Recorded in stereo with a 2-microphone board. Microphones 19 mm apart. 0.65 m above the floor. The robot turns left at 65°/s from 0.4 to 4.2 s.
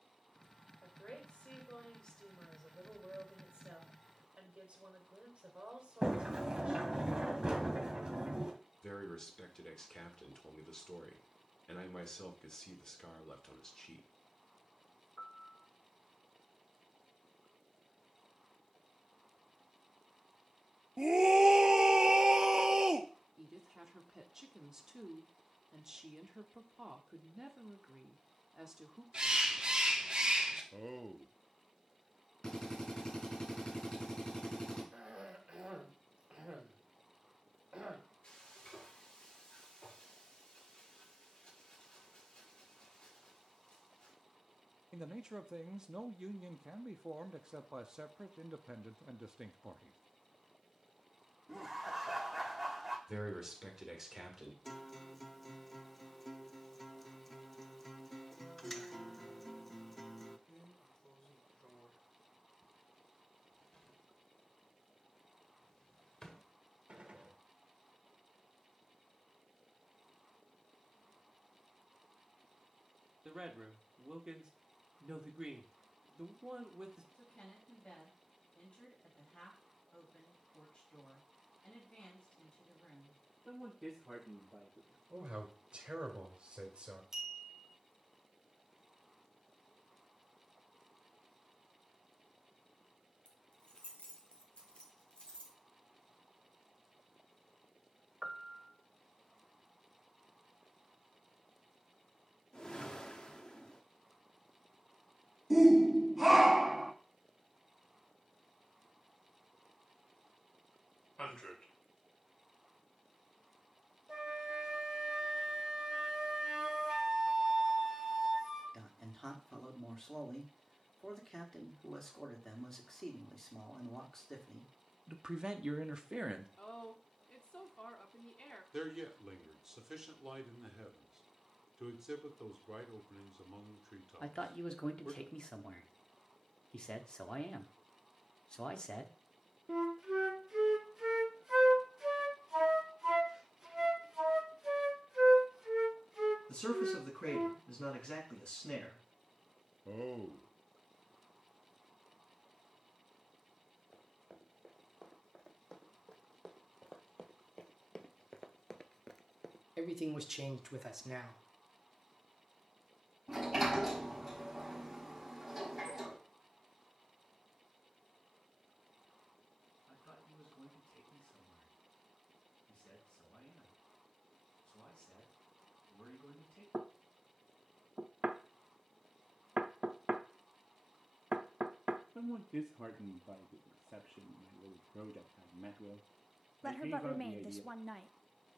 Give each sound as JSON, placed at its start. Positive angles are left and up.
{"t": 0.8, "sound": "a woman speaking", "azimuth_deg": 130, "distance_m": 2.5}
{"t": 6.0, "sound": "a sliding door", "side_deg": -35, "distance_m": 1.7}
{"t": 8.8, "sound": "a man speaking", "side_deg": 35, "distance_m": 1.6}
{"t": 15.2, "sound": "a piano", "side_deg": 50, "distance_m": 1.1}
{"t": 21.0, "sound": "a scream", "side_deg": -30, "distance_m": 0.9}
{"t": 23.4, "sound": "a woman speaking", "side_deg": -20, "distance_m": 1.3}
{"t": 29.1, "sound": "a bird", "side_deg": -45, "distance_m": 1.6}
{"t": 30.7, "sound": "a man speaking", "side_deg": -5, "distance_m": 0.7}
{"t": 32.4, "sound": "a drill", "side_deg": 50, "distance_m": 4.5}
{"t": 34.9, "sound": "a cough", "side_deg": -55, "distance_m": 1.9}
{"t": 38.2, "sound": "frying", "side_deg": 65, "distance_m": 5.5}
{"t": 44.9, "sound": "a man speaking", "side_deg": -30, "distance_m": 0.6}
{"t": 51.5, "sound": "laughter", "side_deg": -5, "distance_m": 1.4}
{"t": 53.1, "sound": "a man speaking", "side_deg": -15, "distance_m": 2.5}
{"t": 54.6, "sound": "a guitar", "side_deg": 15, "distance_m": 0.7}
{"t": 60.5, "sound": "a drawer", "side_deg": 35, "distance_m": 1.2}
{"t": 66.9, "sound": "a gunshot", "side_deg": -75, "distance_m": 1.4}
{"t": 73.2, "sound": "a man speaking", "side_deg": -35, "distance_m": 1.1}
{"t": 77.1, "sound": "a woman speaking", "side_deg": 60, "distance_m": 4.5}
{"t": 83.5, "sound": "a man speaking", "side_deg": 10, "distance_m": 3.0}
{"t": 85.1, "sound": "a man speaking", "side_deg": -70, "distance_m": 2.0}
{"t": 87.1, "sound": "a clink", "side_deg": -20, "distance_m": 2.5}
{"t": 93.2, "sound": "keys jangling", "side_deg": 75, "distance_m": 1.9}
{"t": 98.2, "sound": "a piano", "side_deg": -15, "distance_m": 0.6}
{"t": 102.5, "sound": "a whoosh", "side_deg": 50, "distance_m": 0.9}
{"t": 105.5, "sound": "a shout", "side_deg": -10, "distance_m": 1.0}
{"t": 111.2, "sound": "a man speaking", "side_deg": 65, "distance_m": 3.0}
{"t": 114.1, "sound": "a flute", "side_deg": -25, "distance_m": 2.5}
{"t": 118.7, "sound": "a man speaking", "side_deg": 25, "distance_m": 1.9}
{"t": 125.1, "sound": "a man speaking", "side_deg": -40, "distance_m": 0.9}
{"t": 126.6, "sound": "a woman speaking", "side_deg": 60, "distance_m": 1.3}
{"t": 128.7, "sound": "a man speaking", "side_deg": -20, "distance_m": 1.4}
{"t": 134.2, "sound": "a man speaking", "side_deg": 50, "distance_m": 1.1}
{"t": 139.7, "sound": "a flute", "side_deg": -20, "distance_m": 1.0}
{"t": 146.5, "sound": "a man speaking", "side_deg": 70, "distance_m": 5.0}
{"t": 149.8, "sound": "a man speaking", "side_deg": -15, "distance_m": 0.8}
{"t": 153.9, "sound": "running footsteps", "side_deg": 30, "distance_m": 2.5}
{"t": 159.8, "sound": "a man speaking", "side_deg": -15, "distance_m": 1.3}
{"t": 163.3, "sound": "a sliding door", "side_deg": -10, "distance_m": 4.0}
{"t": 169.9, "sound": "a man speaking", "side_deg": 80, "distance_m": 6.0}
{"t": 176.7, "sound": "knocking", "side_deg": -50, "distance_m": 0.7}
{"t": 182.2, "sound": "a man speaking", "side_deg": -10, "distance_m": 0.7}
{"t": 186.6, "sound": "a woman speaking", "side_deg": 0, "distance_m": 0.6}